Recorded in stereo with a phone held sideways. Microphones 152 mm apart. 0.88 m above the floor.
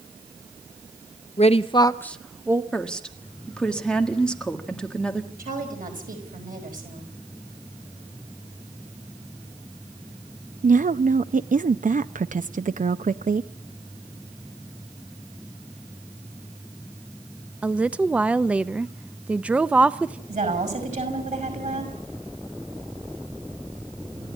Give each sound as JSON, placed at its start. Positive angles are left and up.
{"t": 1.4, "sound": "a woman speaking", "side_deg": 45, "distance_m": 0.9}
{"t": 2.7, "sound": "a woman speaking", "side_deg": 5, "distance_m": 1.6}
{"t": 5.4, "sound": "a woman speaking", "side_deg": -70, "distance_m": 5.0}
{"t": 10.6, "sound": "a woman speaking", "side_deg": -60, "distance_m": 0.5}
{"t": 17.6, "sound": "a woman speaking", "side_deg": -10, "distance_m": 0.5}
{"t": 20.3, "sound": "a woman speaking", "side_deg": -55, "distance_m": 5.5}